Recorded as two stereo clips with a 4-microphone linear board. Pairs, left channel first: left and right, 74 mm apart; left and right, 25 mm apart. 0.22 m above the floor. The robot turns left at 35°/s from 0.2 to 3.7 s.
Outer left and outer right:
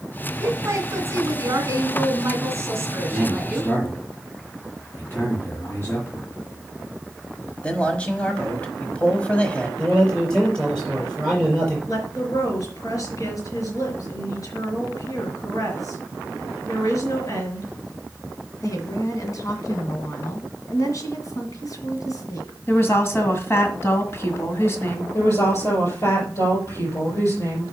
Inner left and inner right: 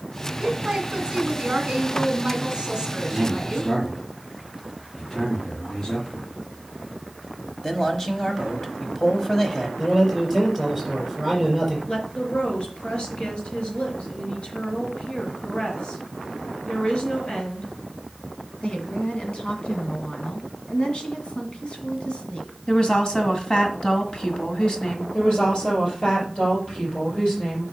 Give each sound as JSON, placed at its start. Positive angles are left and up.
{"t": 0.4, "sound": "a woman speaking", "azimuth_deg": -50, "distance_m": 2.0}
{"t": 3.1, "sound": "a man speaking", "side_deg": 15, "distance_m": 3.0}
{"t": 7.6, "sound": "a man speaking", "side_deg": 20, "distance_m": 1.3}
{"t": 9.8, "sound": "a man speaking", "side_deg": 10, "distance_m": 4.5}
{"t": 11.9, "sound": "a woman speaking", "side_deg": 55, "distance_m": 4.5}
{"t": 18.6, "sound": "a woman speaking", "side_deg": 55, "distance_m": 2.0}
{"t": 22.7, "sound": "a woman speaking", "side_deg": 40, "distance_m": 1.7}
{"t": 25.1, "sound": "a woman speaking", "side_deg": 45, "distance_m": 5.0}